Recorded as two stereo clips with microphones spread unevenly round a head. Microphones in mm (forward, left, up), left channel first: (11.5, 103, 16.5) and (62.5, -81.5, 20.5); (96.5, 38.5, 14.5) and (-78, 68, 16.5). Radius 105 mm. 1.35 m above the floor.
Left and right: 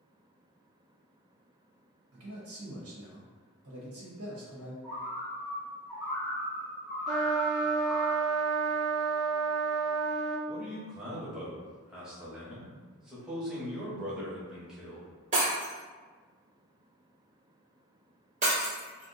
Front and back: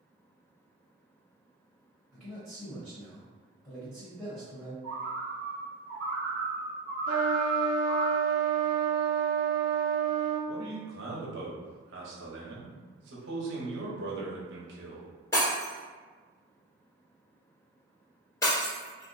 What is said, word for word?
I cannot see much now, but I can see best when I'm... What are you glad about? Asked the layman. Supposing your brother had been killed.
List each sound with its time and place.
2.1 s a man speaking: 90° right, 1.0 m
4.8 s a bird: 150° right, 1.1 m
7.1 s a trumpet: 135° right, 0.7 m
10.5 s a man speaking: 160° right, 0.8 m
15.3 s breaking glass: 75° right, 1.5 m